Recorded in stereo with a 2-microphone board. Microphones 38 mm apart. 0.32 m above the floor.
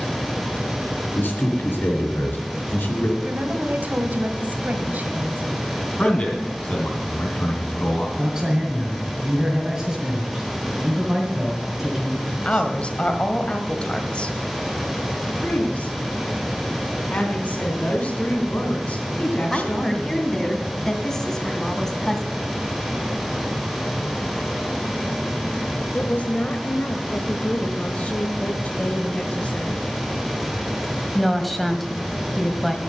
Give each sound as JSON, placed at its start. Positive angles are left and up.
{"t": 1.1, "sound": "a man speaking", "side_deg": 75, "distance_m": 4.0}
{"t": 3.2, "sound": "a woman speaking", "side_deg": -55, "distance_m": 1.7}
{"t": 6.0, "sound": "a man speaking", "side_deg": 40, "distance_m": 2.0}
{"t": 8.2, "sound": "a man speaking", "side_deg": -15, "distance_m": 2.5}
{"t": 12.4, "sound": "a woman speaking", "side_deg": 35, "distance_m": 1.6}
{"t": 15.4, "sound": "a woman speaking", "side_deg": 45, "distance_m": 3.0}
{"t": 19.5, "sound": "a woman speaking", "side_deg": 10, "distance_m": 2.0}
{"t": 25.9, "sound": "a woman speaking", "side_deg": 40, "distance_m": 1.1}
{"t": 31.1, "sound": "a woman speaking", "side_deg": 0, "distance_m": 1.3}